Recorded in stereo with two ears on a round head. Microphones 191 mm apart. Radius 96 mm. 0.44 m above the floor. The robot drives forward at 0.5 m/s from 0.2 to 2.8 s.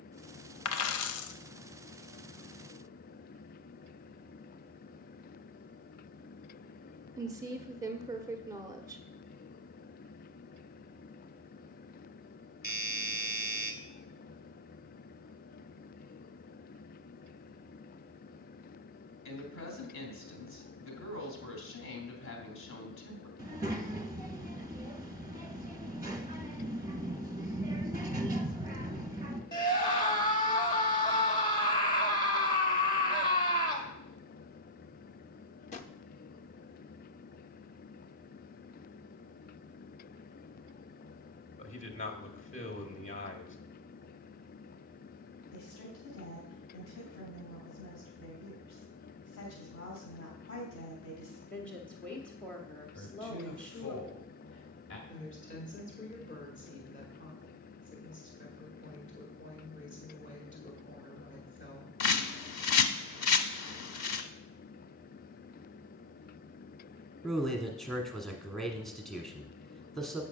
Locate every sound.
0.7 s a dropped coin: 75° left (ahead or behind), 0.8 m
7.2 s a woman speaking: 15° right (ahead or behind), 1.0 m
12.6 s a doorbell: 15° right (ahead or behind), 1.5 m
19.2 s a woman speaking: 65° left (ahead or behind), 3 m
23.4 s a child speaking: 20° right (ahead or behind), 1.5 m
29.5 s a scream: 20° left (ahead or behind), 2.5 m
35.7 s a drawer: 35° left (ahead or behind), 0.6 m
41.6 s a man speaking: 35° left (ahead or behind), 1.8 m
45.5 s a woman speaking: 65° left (ahead or behind), 3 m
51.5 s a woman speaking: 5° left (ahead or behind), 1.0 m
53.0 s a man speaking: 60° left (ahead or behind), 1.8 m
55.1 s a woman speaking: 35° left (ahead or behind), 2 m
62.0 s a bird: 80° left, 1.1 m
67.2 s a man speaking: centre (ahead or behind), 1.4 m